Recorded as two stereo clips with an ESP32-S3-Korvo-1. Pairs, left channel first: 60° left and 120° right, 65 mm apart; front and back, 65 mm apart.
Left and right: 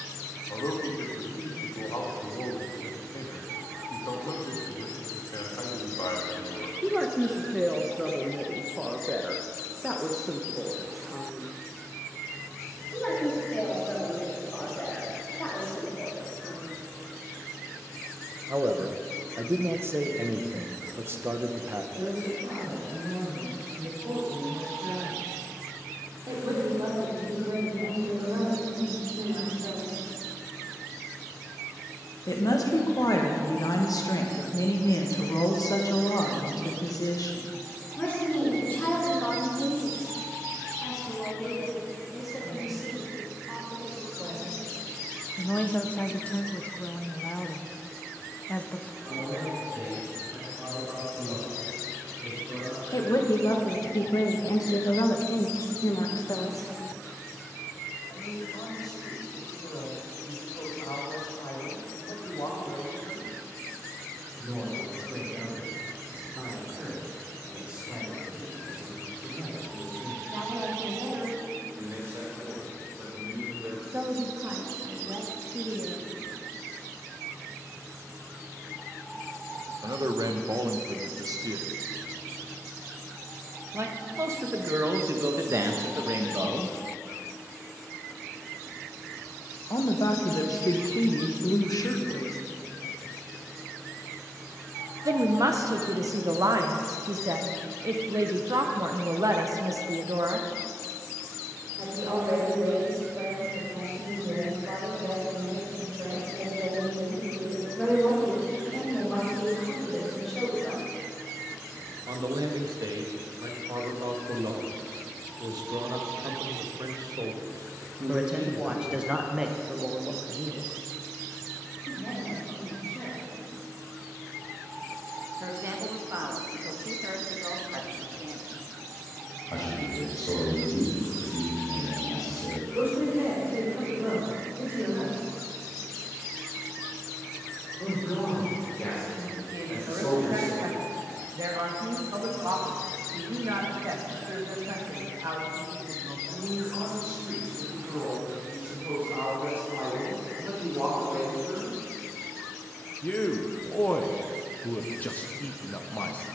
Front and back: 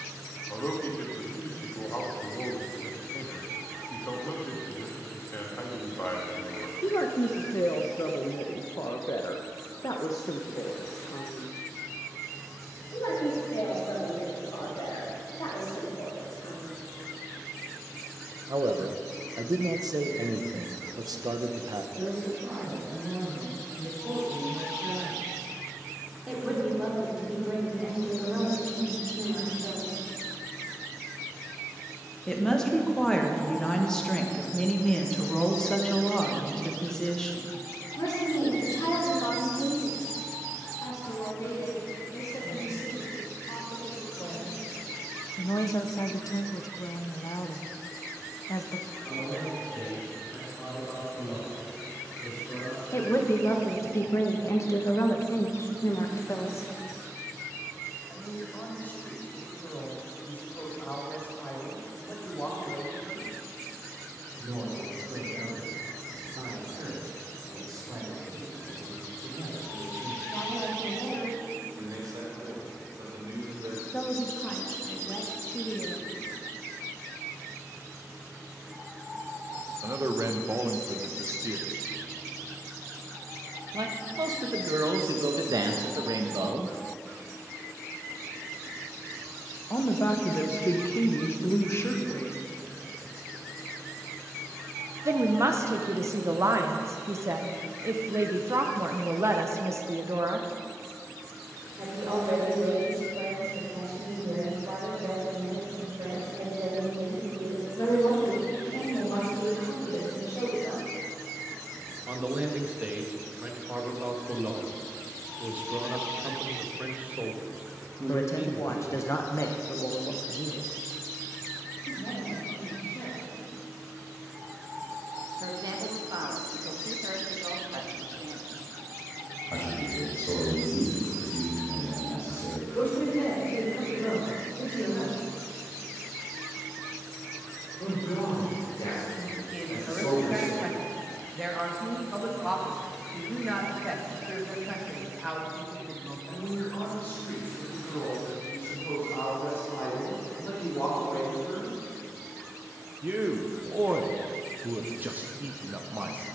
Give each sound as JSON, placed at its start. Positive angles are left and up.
{"t": 0.5, "sound": "a man speaking", "azimuth_deg": 55, "distance_m": 1.7}
{"t": 6.8, "sound": "a woman speaking", "azimuth_deg": -30, "distance_m": 0.7}
{"t": 12.9, "sound": "a woman speaking", "azimuth_deg": -10, "distance_m": 3.0}
{"t": 18.5, "sound": "a man speaking", "azimuth_deg": -170, "distance_m": 0.9}
{"t": 21.9, "sound": "a woman speaking", "azimuth_deg": -135, "distance_m": 4.5}
{"t": 26.3, "sound": "a woman speaking", "azimuth_deg": -105, "distance_m": 4.0}
{"t": 32.3, "sound": "a woman speaking", "azimuth_deg": 80, "distance_m": 1.5}
{"t": 38.0, "sound": "a woman speaking", "azimuth_deg": -5, "distance_m": 3.5}
{"t": 40.8, "sound": "a woman speaking", "azimuth_deg": -30, "distance_m": 2.5}
{"t": 45.4, "sound": "a woman speaking", "azimuth_deg": 0, "distance_m": 0.7}
{"t": 49.0, "sound": "a man speaking", "azimuth_deg": -75, "distance_m": 5.0}
{"t": 52.9, "sound": "a woman speaking", "azimuth_deg": 40, "distance_m": 1.4}
{"t": 58.1, "sound": "a man speaking", "azimuth_deg": 65, "distance_m": 2.5}
{"t": 64.4, "sound": "a man speaking", "azimuth_deg": 180, "distance_m": 3.0}
{"t": 70.3, "sound": "a woman speaking", "azimuth_deg": -55, "distance_m": 3.0}
{"t": 71.8, "sound": "a man speaking", "azimuth_deg": -170, "distance_m": 3.5}
{"t": 73.9, "sound": "a woman speaking", "azimuth_deg": -70, "distance_m": 1.8}
{"t": 79.8, "sound": "a man speaking", "azimuth_deg": -135, "distance_m": 1.0}
{"t": 83.7, "sound": "a man speaking", "azimuth_deg": -165, "distance_m": 1.1}
{"t": 89.7, "sound": "a woman speaking", "azimuth_deg": 45, "distance_m": 1.2}
{"t": 95.0, "sound": "a woman speaking", "azimuth_deg": -140, "distance_m": 0.8}
{"t": 101.8, "sound": "a woman speaking", "azimuth_deg": -160, "distance_m": 5.0}
{"t": 107.8, "sound": "a woman speaking", "azimuth_deg": -30, "distance_m": 5.0}
{"t": 112.1, "sound": "a man speaking", "azimuth_deg": -115, "distance_m": 1.4}
{"t": 118.1, "sound": "a man speaking", "azimuth_deg": -45, "distance_m": 0.8}
{"t": 121.9, "sound": "a woman speaking", "azimuth_deg": -20, "distance_m": 3.0}
{"t": 125.4, "sound": "a woman speaking", "azimuth_deg": -170, "distance_m": 1.5}
{"t": 129.5, "sound": "a man speaking", "azimuth_deg": 45, "distance_m": 3.0}
{"t": 132.7, "sound": "a man speaking", "azimuth_deg": -65, "distance_m": 4.0}
{"t": 137.8, "sound": "a man speaking", "azimuth_deg": 0, "distance_m": 3.0}
{"t": 139.5, "sound": "a man speaking", "azimuth_deg": -95, "distance_m": 1.8}
{"t": 146.3, "sound": "a man speaking", "azimuth_deg": -55, "distance_m": 3.0}
{"t": 153.0, "sound": "a man speaking", "azimuth_deg": 125, "distance_m": 0.8}